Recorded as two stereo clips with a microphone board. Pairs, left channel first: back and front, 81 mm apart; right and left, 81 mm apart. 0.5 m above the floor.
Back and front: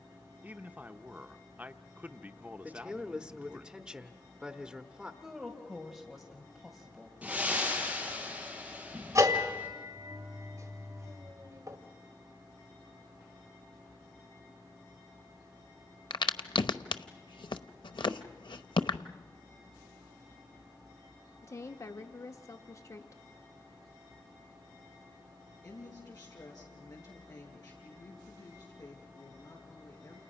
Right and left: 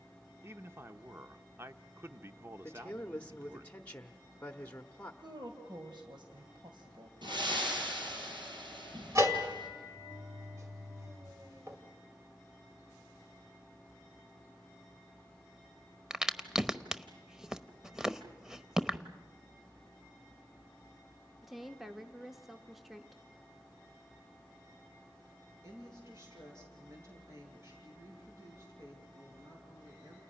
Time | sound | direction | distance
0.4 | a man speaking | 55° left | 0.8 m
2.6 | a man speaking | 65° right | 1.1 m
5.2 | a woman speaking | 90° left | 2.5 m
7.2 | breathing | 75° left | 4 m
9.2 | a bell | 45° left | 1.9 m
16.1 | a crack | 175° left | 0.8 m
21.4 | a woman speaking | 175° left | 1.0 m
25.6 | a woman speaking | 140° left | 8 m